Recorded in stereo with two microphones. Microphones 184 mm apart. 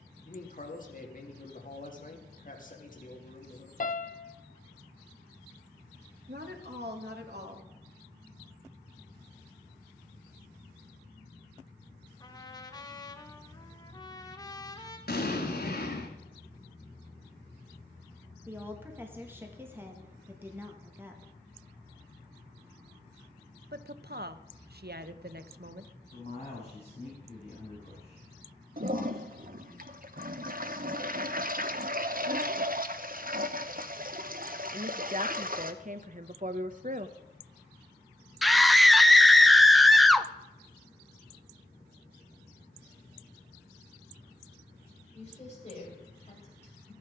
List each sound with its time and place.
0.2 s a man speaking: 50° left (ahead or behind), 2.5 m
3.8 s a piano: 45° left (ahead or behind), 0.6 m
6.3 s a woman speaking: 65° right (ahead or behind), 2.0 m
12.2 s a trumpet: 20° left (ahead or behind), 1.2 m
15.1 s an explosion: 60° left (ahead or behind), 1.8 m
18.5 s a woman speaking: 10° right (ahead or behind), 1.4 m
23.7 s a woman speaking: 60° right (ahead or behind), 0.7 m
26.1 s a man speaking: 35° left (ahead or behind), 6.5 m
28.8 s a toilet flushing: 50° right (ahead or behind), 0.7 m
34.7 s a woman speaking: 45° right (ahead or behind), 0.8 m
38.4 s a scream: centre (ahead or behind), 0.6 m
45.1 s a woman speaking: 35° left (ahead or behind), 5 m